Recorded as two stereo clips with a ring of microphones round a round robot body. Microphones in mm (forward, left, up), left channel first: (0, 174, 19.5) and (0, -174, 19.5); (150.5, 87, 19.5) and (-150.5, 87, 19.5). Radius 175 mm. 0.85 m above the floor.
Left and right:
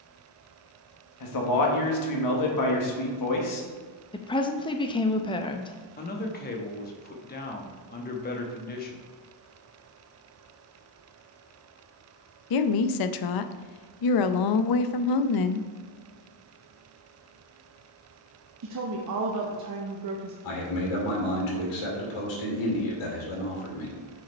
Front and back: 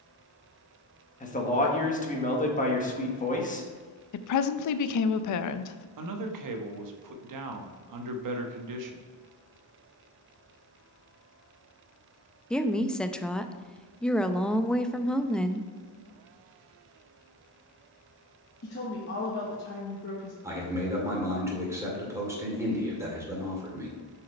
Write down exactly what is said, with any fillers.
As the law here is to be melded by your sweet voice, it presently became apparent. Another cable was put down under better condition. Dear me, said Trot. You're a long way from home, then. He told me all about the time he broke his... I have made up my mind to accept a post in India that has been offered me.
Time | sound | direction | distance
1.2 | a man speaking | 65° left | 1.5 m
4.1 | a woman speaking | 15° left | 0.5 m
6.0 | a man speaking | 155° left | 1.0 m
12.5 | a woman speaking | 85° left | 0.5 m
18.6 | a woman speaking | 55° right | 0.8 m
20.4 | a man speaking | 100° left | 2.5 m